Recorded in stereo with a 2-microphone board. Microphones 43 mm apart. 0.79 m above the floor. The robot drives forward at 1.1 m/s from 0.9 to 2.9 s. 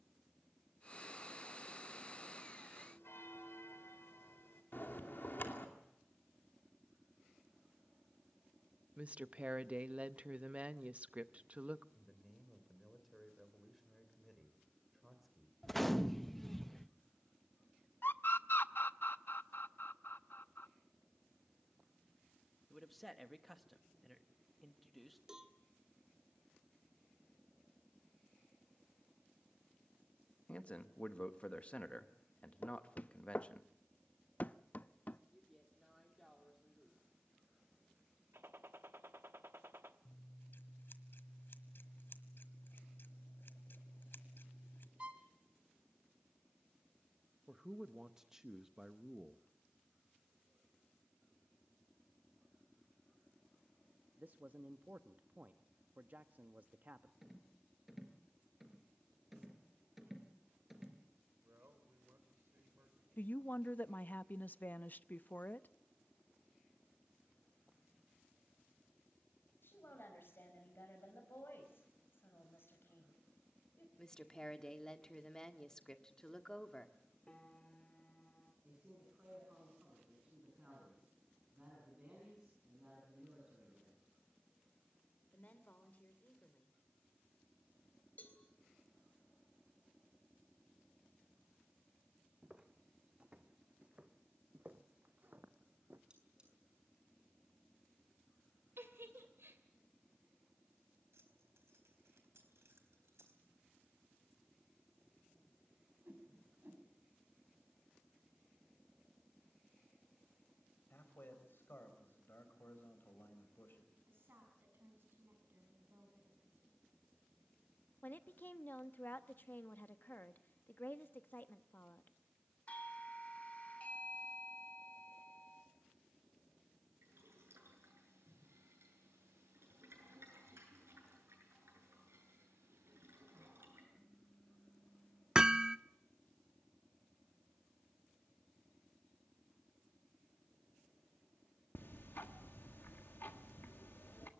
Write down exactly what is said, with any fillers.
Mister Paraday lent her the manuscript to look. In the name of the Military Revolutionary Committee, Trotsky. It would upset every custom that it introduced. Hansen would vote for their senator and not for the convention. You get nine dollars in booze. For who would want to choose by rule? This was an important point, for Jackson was the capital. Do you wonder that my happiness vanished before it? She won't understand any better than the boys, said old Mister King. Mister Paraday lent her the manuscript to look over. They seem to play upon tongues in two battalions, that of the dandies and that of the military men. The men volunteered eagerly. Halfway up the scarp was a dark horizontal line of bushes. The sap that turns to nectar and velvet. When it became known throughout the train what had occurred, the greatest excitement followed.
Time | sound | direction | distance
2.7 | a bell | 70° left (ahead or behind) | 3.5 m
4.7 | a bell | 55° left (ahead or behind) | 2.5 m
9.0 | a woman speaking | 30° right (ahead or behind) | 0.6 m
11.9 | a man speaking | centre (ahead or behind) | 3 m
15.6 | a gunshot | 5° left (ahead or behind) | 0.6 m
18.0 | a scream | 55° left (ahead or behind) | 0.7 m
22.7 | a man speaking | centre (ahead or behind) | 1.3 m
25.3 | a cowbell | 15° right (ahead or behind) | 1.9 m
30.5 | a man speaking | 30° left (ahead or behind) | 1.2 m
32.6 | knocking | 40° left (ahead or behind) | 0.5 m
35.3 | a woman speaking | centre (ahead or behind) | 2.5 m
38.3 | a gunshot | 75° right (ahead or behind) | 1.0 m
40.0 | scissors | 55° left (ahead or behind) | 1.4 m
45.0 | a violin | 30° right (ahead or behind) | 1.0 m
47.5 | a man speaking | 10° right (ahead or behind) | 0.9 m
54.2 | a man speaking | 45° right (ahead or behind) | 0.7 m
57.2 | a rattle | 5° right (ahead or behind) | 2.5 m
61.4 | a man speaking | 70° right (ahead or behind) | 4 m
63.2 | a woman speaking | 45° left (ahead or behind) | 0.6 m
69.6 | a woman speaking | 60° left (ahead or behind) | 5 m
74.0 | a woman speaking | 15° left (ahead or behind) | 1.5 m
77.3 | a piano | 25° left (ahead or behind) | 2 m
78.6 | a man speaking | 15° right (ahead or behind) | 7.5 m
85.3 | a woman speaking | 40° left (ahead or behind) | 2.5 m
88.2 | a cowbell | 40° left (ahead or behind) | 3.5 m
92.4 | footsteps | 20° right (ahead or behind) | 2.5 m
96.1 | cutlery clinking | 20° right (ahead or behind) | 6 m
98.8 | a giggle | 75° right (ahead or behind) | 2.5 m
101.1 | keys jangling | 80° right | 3.5 m
106.0 | a whoosh | 50° right (ahead or behind) | 5 m
110.9 | a man speaking | 55° left (ahead or behind) | 5 m
113.9 | a woman speaking | 60° right (ahead or behind) | 6 m
118.0 | a woman speaking | 50° left (ahead or behind) | 1.1 m
122.7 | a doorbell | 35° left (ahead or behind) | 3 m
127.0 | boiling | 80° right | 7.5 m
133.9 | a phone buzzing | 15° left (ahead or behind) | 2.5 m
135.3 | hammering | 20° right (ahead or behind) | 0.5 m
141.8 | ticking | 60° left (ahead or behind) | 1.6 m